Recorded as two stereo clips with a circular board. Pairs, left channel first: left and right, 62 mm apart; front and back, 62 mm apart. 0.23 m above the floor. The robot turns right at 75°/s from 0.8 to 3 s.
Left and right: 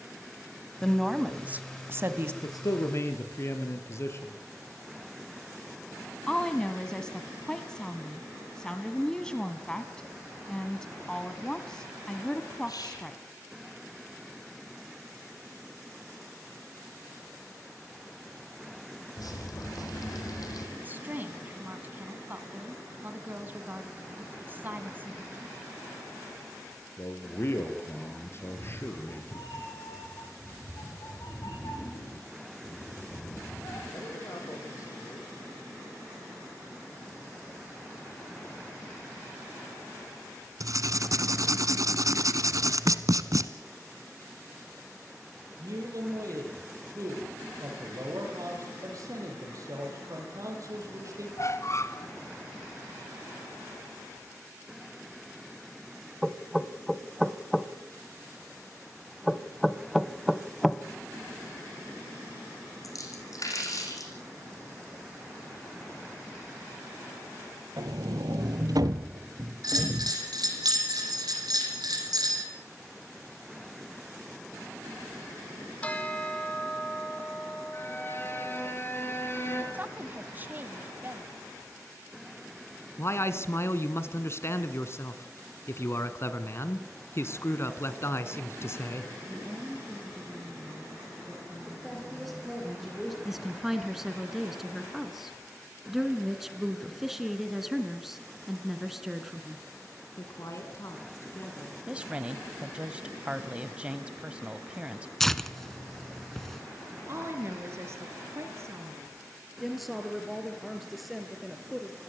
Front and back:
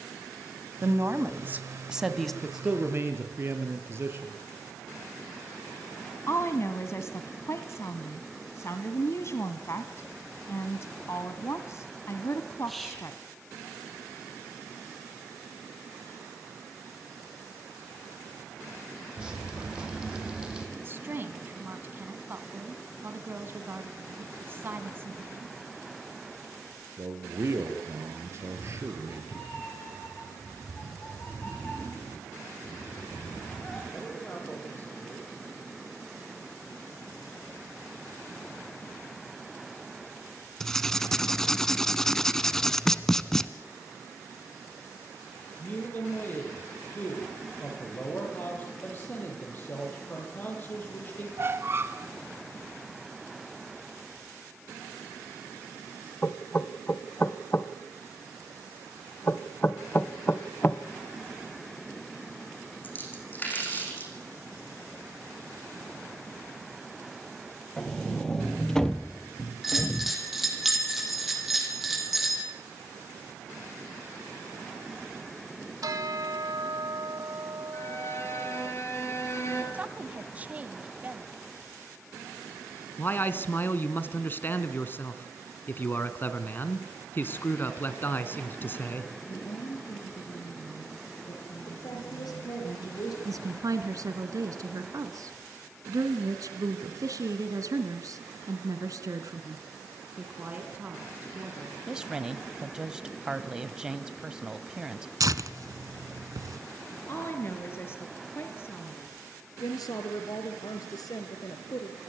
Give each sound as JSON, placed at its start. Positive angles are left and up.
{"t": 0.8, "sound": "a woman speaking", "azimuth_deg": 170, "distance_m": 1.8}
{"t": 2.4, "sound": "a man speaking", "azimuth_deg": 90, "distance_m": 4.5}
{"t": 6.3, "sound": "a woman speaking", "azimuth_deg": 15, "distance_m": 1.4}
{"t": 12.7, "sound": "whispering", "azimuth_deg": 90, "distance_m": 8.0}
{"t": 19.2, "sound": "dripping", "azimuth_deg": 105, "distance_m": 6.0}
{"t": 20.8, "sound": "a woman speaking", "azimuth_deg": -140, "distance_m": 2.5}
{"t": 27.0, "sound": "a man speaking", "azimuth_deg": 140, "distance_m": 5.0}
{"t": 28.4, "sound": "a cat meowing", "azimuth_deg": 70, "distance_m": 6.0}
{"t": 33.9, "sound": "a man speaking", "azimuth_deg": 65, "distance_m": 7.5}
{"t": 40.6, "sound": "writing", "azimuth_deg": -80, "distance_m": 1.2}
{"t": 45.6, "sound": "a man speaking", "azimuth_deg": -55, "distance_m": 9.0}
{"t": 51.4, "sound": "a squeak", "azimuth_deg": 130, "distance_m": 1.2}
{"t": 56.2, "sound": "knocking", "azimuth_deg": 0, "distance_m": 0.8}
{"t": 62.8, "sound": "a splash", "azimuth_deg": 60, "distance_m": 7.5}
{"t": 67.8, "sound": "a sliding door", "azimuth_deg": -80, "distance_m": 1.2}
{"t": 69.6, "sound": "a bell", "azimuth_deg": -90, "distance_m": 5.0}
{"t": 75.8, "sound": "a bell", "azimuth_deg": 160, "distance_m": 1.4}
{"t": 77.7, "sound": "a violin", "azimuth_deg": 40, "distance_m": 5.0}
{"t": 79.7, "sound": "a woman speaking", "azimuth_deg": -130, "distance_m": 1.5}
{"t": 83.0, "sound": "a man speaking", "azimuth_deg": 50, "distance_m": 1.9}
{"t": 89.3, "sound": "a woman speaking", "azimuth_deg": -10, "distance_m": 6.5}
{"t": 91.7, "sound": "a woman speaking", "azimuth_deg": 0, "distance_m": 9.0}
{"t": 93.2, "sound": "a woman speaking", "azimuth_deg": -175, "distance_m": 2.5}
{"t": 100.2, "sound": "a woman speaking", "azimuth_deg": 120, "distance_m": 3.0}
{"t": 101.9, "sound": "a woman speaking", "azimuth_deg": -120, "distance_m": 1.1}
{"t": 105.2, "sound": "tearing paper", "azimuth_deg": 175, "distance_m": 1.0}
{"t": 107.1, "sound": "a woman speaking", "azimuth_deg": -50, "distance_m": 3.5}
{"t": 109.6, "sound": "a woman speaking", "azimuth_deg": 0, "distance_m": 3.5}